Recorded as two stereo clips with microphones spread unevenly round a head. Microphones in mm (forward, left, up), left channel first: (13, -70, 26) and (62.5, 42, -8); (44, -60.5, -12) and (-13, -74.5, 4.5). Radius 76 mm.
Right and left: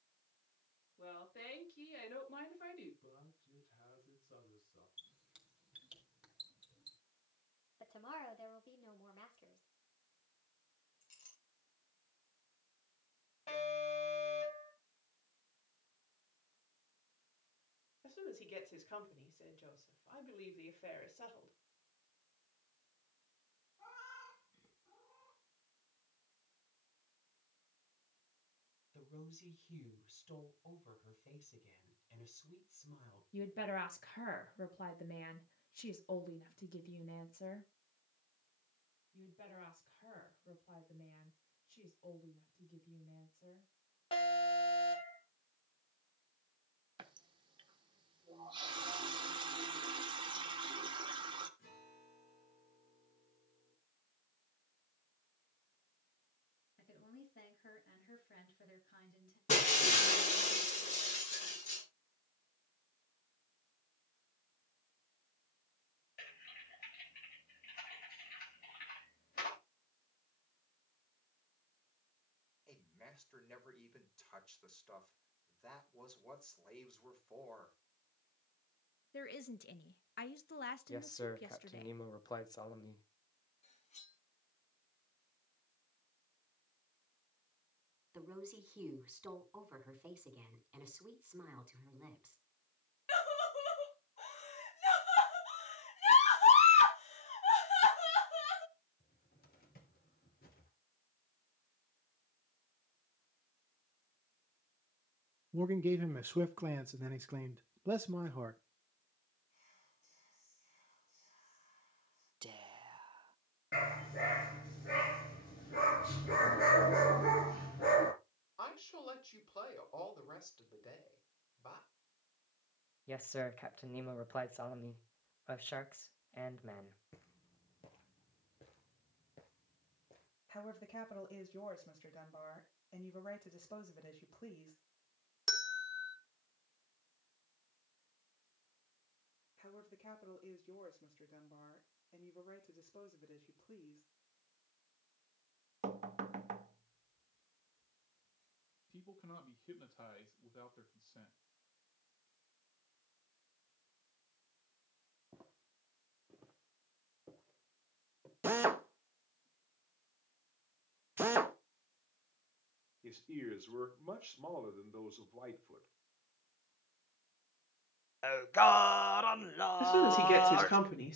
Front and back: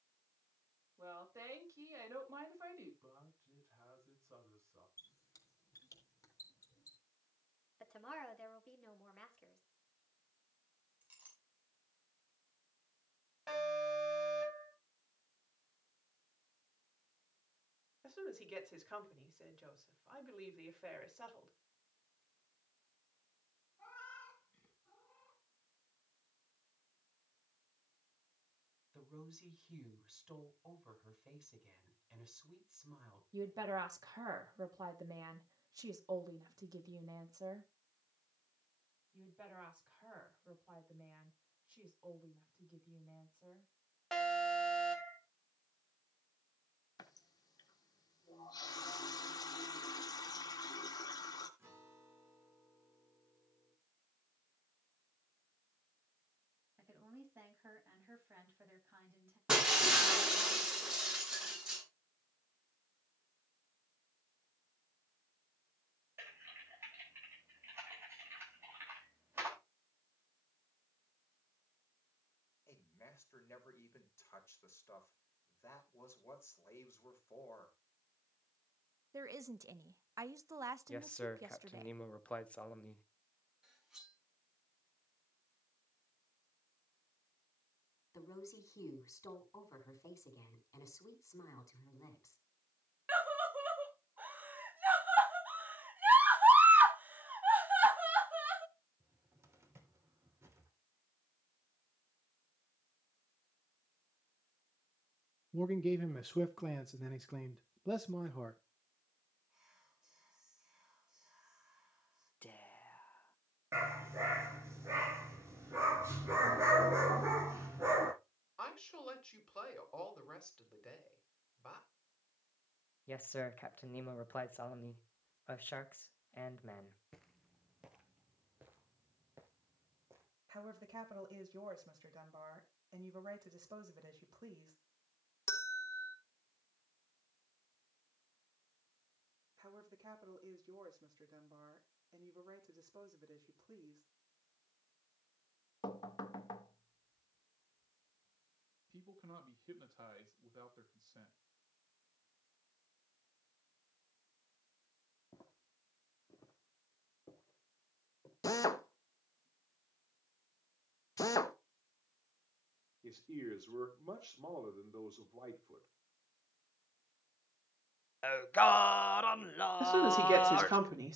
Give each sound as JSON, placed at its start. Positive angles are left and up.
{"t": 1.0, "sound": "a woman speaking", "azimuth_deg": -135, "distance_m": 4.5}
{"t": 3.0, "sound": "a man speaking", "azimuth_deg": -120, "distance_m": 10.0}
{"t": 5.0, "sound": "a squeak", "azimuth_deg": -20, "distance_m": 3.5}
{"t": 7.8, "sound": "a woman speaking", "azimuth_deg": -60, "distance_m": 3.5}
{"t": 11.0, "sound": "a clink", "azimuth_deg": -105, "distance_m": 5.5}
{"t": 13.5, "sound": "an alarm", "azimuth_deg": -80, "distance_m": 8.0}
{"t": 18.0, "sound": "a woman speaking", "azimuth_deg": -85, "distance_m": 5.0}
{"t": 23.8, "sound": "a cat meowing", "azimuth_deg": -50, "distance_m": 5.0}
{"t": 28.9, "sound": "a woman speaking", "azimuth_deg": -90, "distance_m": 9.5}
{"t": 33.3, "sound": "a woman speaking", "azimuth_deg": -150, "distance_m": 2.5}
{"t": 39.1, "sound": "a woman speaking", "azimuth_deg": -100, "distance_m": 8.0}
{"t": 44.1, "sound": "an alarm", "azimuth_deg": -70, "distance_m": 3.0}
{"t": 47.0, "sound": "a running tap", "azimuth_deg": 15, "distance_m": 1.2}
{"t": 51.6, "sound": "a guitar", "azimuth_deg": -115, "distance_m": 9.5}
{"t": 56.8, "sound": "a woman speaking", "azimuth_deg": -115, "distance_m": 7.5}
{"t": 59.5, "sound": "breaking glass", "azimuth_deg": -90, "distance_m": 8.0}
{"t": 66.2, "sound": "typing on a keyboard", "azimuth_deg": -115, "distance_m": 9.5}
{"t": 72.7, "sound": "a man speaking", "azimuth_deg": -30, "distance_m": 3.5}
{"t": 79.1, "sound": "a woman speaking", "azimuth_deg": -135, "distance_m": 0.8}
{"t": 80.9, "sound": "a man speaking", "azimuth_deg": -55, "distance_m": 1.3}
{"t": 83.6, "sound": "cutlery clinking", "azimuth_deg": -85, "distance_m": 6.5}
{"t": 88.1, "sound": "a woman speaking", "azimuth_deg": -15, "distance_m": 4.5}
{"t": 93.1, "sound": "a scream", "azimuth_deg": -100, "distance_m": 0.8}
{"t": 99.0, "sound": "a cupboard door", "azimuth_deg": -125, "distance_m": 3.0}
{"t": 105.5, "sound": "a man speaking", "azimuth_deg": 85, "distance_m": 0.5}
{"t": 109.5, "sound": "whispering", "azimuth_deg": -90, "distance_m": 8.5}
{"t": 112.4, "sound": "whispering", "azimuth_deg": 65, "distance_m": 0.5}
{"t": 113.7, "sound": "a dog barking", "azimuth_deg": -130, "distance_m": 8.5}
{"t": 118.6, "sound": "a woman speaking", "azimuth_deg": -60, "distance_m": 5.0}
{"t": 123.1, "sound": "a man speaking", "azimuth_deg": -35, "distance_m": 1.5}
{"t": 127.1, "sound": "footsteps", "azimuth_deg": -80, "distance_m": 1.4}
{"t": 130.5, "sound": "a woman speaking", "azimuth_deg": 180, "distance_m": 2.5}
{"t": 135.5, "sound": "a bell", "azimuth_deg": -20, "distance_m": 3.5}
{"t": 139.6, "sound": "a woman speaking", "azimuth_deg": -175, "distance_m": 2.0}
{"t": 145.8, "sound": "knocking", "azimuth_deg": 30, "distance_m": 0.7}
{"t": 148.9, "sound": "a man speaking", "azimuth_deg": 180, "distance_m": 1.8}
{"t": 155.3, "sound": "footsteps", "azimuth_deg": -20, "distance_m": 2.5}
{"t": 158.4, "sound": "a drill", "azimuth_deg": -10, "distance_m": 0.9}
{"t": 163.0, "sound": "a man speaking", "azimuth_deg": 145, "distance_m": 2.0}
{"t": 168.2, "sound": "singing", "azimuth_deg": -35, "distance_m": 0.9}
{"t": 169.8, "sound": "a woman speaking", "azimuth_deg": -150, "distance_m": 3.0}